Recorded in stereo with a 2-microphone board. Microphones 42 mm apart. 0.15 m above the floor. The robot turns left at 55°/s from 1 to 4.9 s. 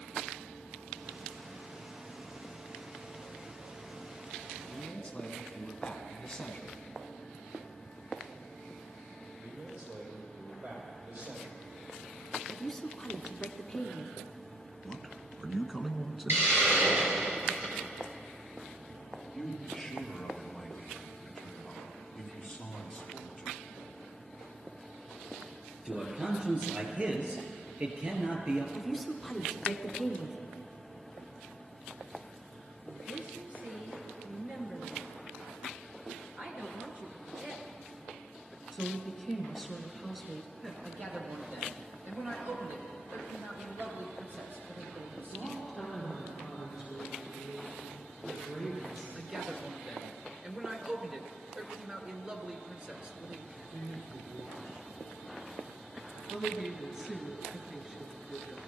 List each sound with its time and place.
4.6 s a man speaking: 15° left (ahead or behind), 1.7 m; by 7.0 s 20° left (ahead or behind), 1.7 m
9.4 s a man speaking: 55° right (ahead or behind), 6.5 m
12.5 s a woman speaking: 5° left (ahead or behind), 1.1 m
14.8 s a man speaking: 5° right (ahead or behind), 1.3 m
16.3 s a hiss: 60° right (ahead or behind), 3.5 m
19.3 s a man speaking: 15° left (ahead or behind), 3.5 m
25.9 s a man speaking: 35° right (ahead or behind), 4 m
28.7 s a woman speaking: centre (ahead or behind), 1.2 m
32.8 s a woman speaking: 30° right (ahead or behind), 2 m
38.7 s a woman speaking: 5° right (ahead or behind), 1.3 m
40.8 s a man speaking: 50° right (ahead or behind), 5 m
45.3 s a woman speaking: 5° right (ahead or behind), 4.5 m
49.1 s a man speaking: 25° right (ahead or behind), 1.8 m
53.6 s a man speaking: 60° right (ahead or behind), 4.5 m
56.3 s a woman speaking: 25° right (ahead or behind), 2 m